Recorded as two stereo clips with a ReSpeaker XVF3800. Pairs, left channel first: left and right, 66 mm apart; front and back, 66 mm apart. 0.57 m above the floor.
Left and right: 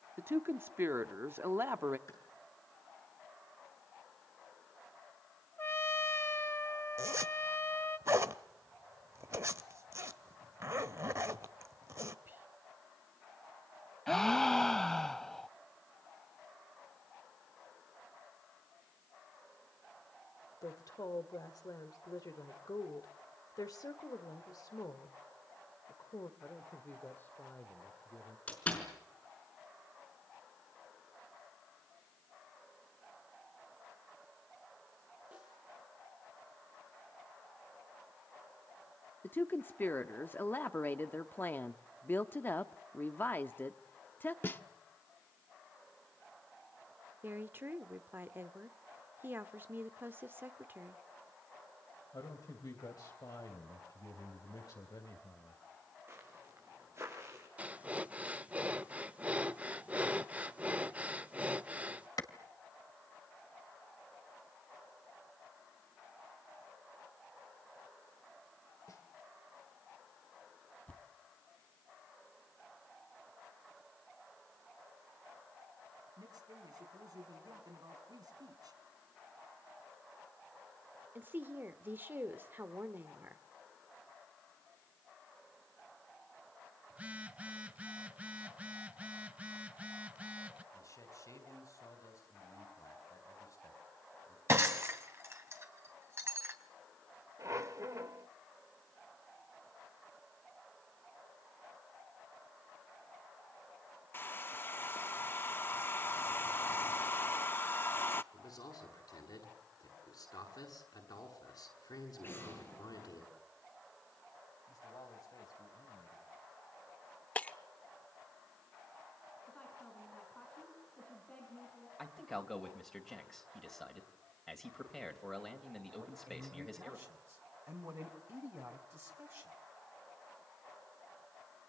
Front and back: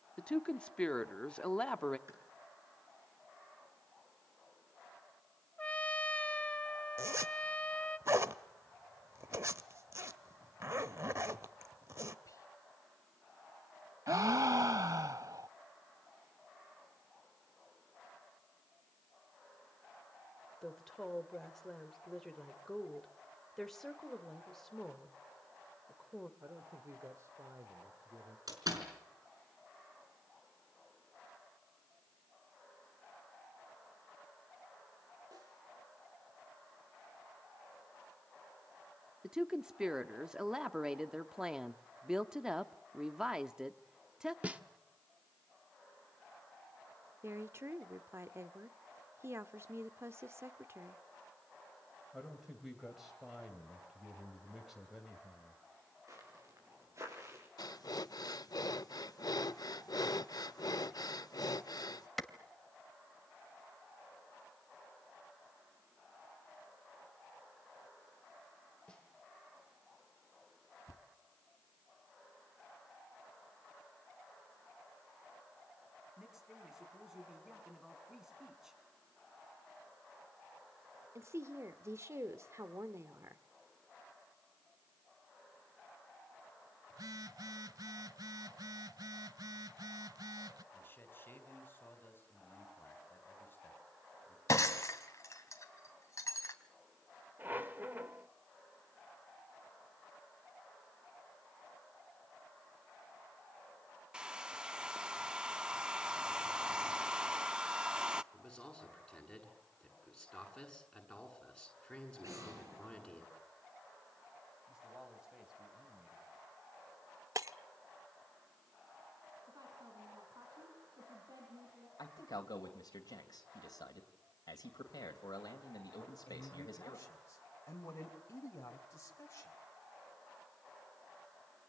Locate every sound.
0.2 s a woman speaking: 65° right, 0.9 m
2.1 s a clap: 130° left, 8 m
5.6 s a trumpet: 60° left, 0.8 m
7.0 s a zipper: 130° right, 0.8 m
12.2 s whispering: 35° right, 2.5 m
14.1 s a gasp: 170° left, 0.5 m
20.6 s a woman speaking: 85° left, 1.6 m
26.4 s a man speaking: 145° left, 1.7 m
28.5 s a door slam: 160° left, 5.5 m
35.3 s a snare drum: 155° right, 8.5 m
39.2 s a woman speaking: 110° left, 0.8 m
44.4 s a snare drum: 125° left, 1.2 m
47.2 s a woman speaking: 140° right, 1.1 m
52.1 s a man speaking: 95° left, 3 m
56.1 s footsteps: 140° right, 8.5 m; by 57.5 s 135° right, 10.5 m
57.6 s breathing: 20° right, 0.7 m
62.2 s a clap: 85° left, 2 m
68.9 s a snare drum: 75° left, 2.5 m
70.9 s a thud: 25° left, 1.2 m
76.2 s a man speaking: 95° right, 5.5 m
81.2 s a woman speaking: 140° right, 1.5 m
86.9 s a phone buzzing: 155° right, 0.8 m
90.7 s a man speaking: 55° left, 4 m
94.5 s breaking glass: 40° right, 2.5 m
97.4 s a squeak: 120° right, 1.3 m
104.1 s a hair dryer: 115° left, 0.5 m
108.3 s a man speaking: 80° left, 7 m
112.2 s an explosion: 145° left, 7.5 m
114.7 s a man speaking: 100° left, 4 m
117.3 s breaking glass: 155° left, 0.9 m
119.5 s a woman speaking: 160° left, 7 m
122.0 s a man speaking: 5° left, 2.5 m
126.0 s a man speaking: 45° right, 3 m